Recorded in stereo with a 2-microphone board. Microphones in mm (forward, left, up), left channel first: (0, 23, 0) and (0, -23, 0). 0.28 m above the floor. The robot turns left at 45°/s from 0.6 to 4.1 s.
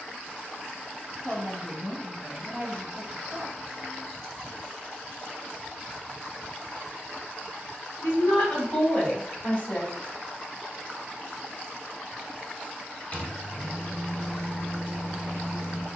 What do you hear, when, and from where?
1.2 s a woman speaking: 55° left, 1.3 m; by 3.6 s 50° right, 1.3 m
8.0 s a woman speaking: 30° left (ahead or behind), 1.5 m
13.1 s a microwave: 30° left (ahead or behind), 0.9 m